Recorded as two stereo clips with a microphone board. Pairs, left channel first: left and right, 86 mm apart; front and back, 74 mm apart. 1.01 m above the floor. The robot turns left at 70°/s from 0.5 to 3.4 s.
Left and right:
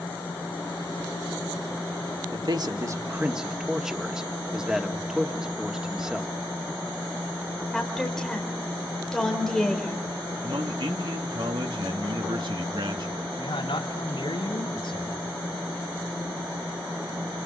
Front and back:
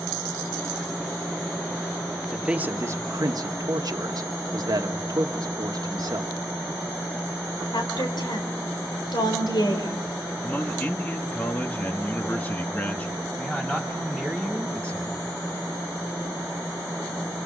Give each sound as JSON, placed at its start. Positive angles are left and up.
{"t": 2.3, "sound": "a man speaking", "azimuth_deg": -95, "distance_m": 1.5}
{"t": 7.7, "sound": "a woman speaking", "azimuth_deg": 5, "distance_m": 4.0}
{"t": 10.4, "sound": "a man speaking", "azimuth_deg": -65, "distance_m": 1.5}
{"t": 13.4, "sound": "a man speaking", "azimuth_deg": 75, "distance_m": 5.5}